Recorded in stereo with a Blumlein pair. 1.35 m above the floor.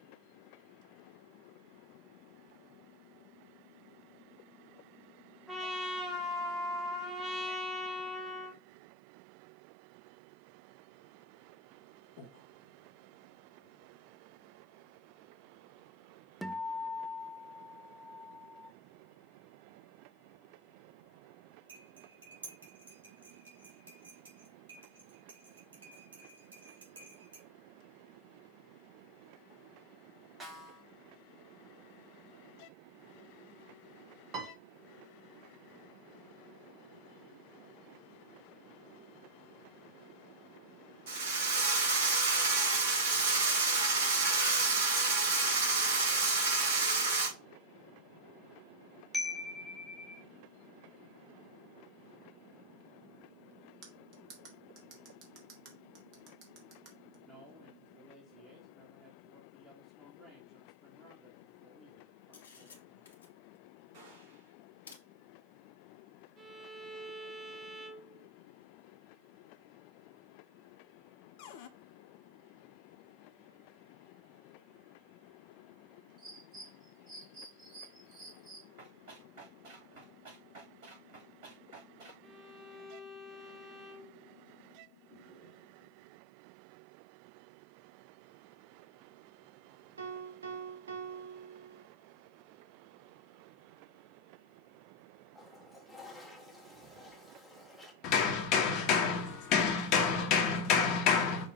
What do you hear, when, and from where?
5.5 s a trumpet: 10° right, 1.8 m
12.2 s breathing: 45° left, 1.2 m
16.4 s a guitar: 5° right, 0.5 m
21.7 s cutlery clinking: 65° right, 3 m
30.4 s a snare drum: 20° right, 2 m
34.3 s a piano: 35° right, 2 m
41.1 s a drill: 55° right, 4 m
49.1 s a chime: 5° left, 1.1 m
53.8 s cutlery clinking: 40° right, 1.8 m
57.2 s a man speaking: 25° right, 2.5 m
62.3 s a camera shutter: 70° left, 1.6 m
63.9 s a gunshot: 50° right, 3 m
66.4 s a violin: 25° right, 1.1 m
71.4 s a cupboard door: 45° left, 0.7 m
76.2 s a bird: 30° right, 2 m
78.8 s running footsteps: 50° right, 4.5 m
82.2 s a violin: straight ahead, 1.1 m
85.1 s a drawer: 25° right, 2.5 m
90.0 s a piano: 70° right, 1.2 m
95.3 s a toilet flushing: 5° left, 1.4 m
98.0 s hammering: 40° left, 1.4 m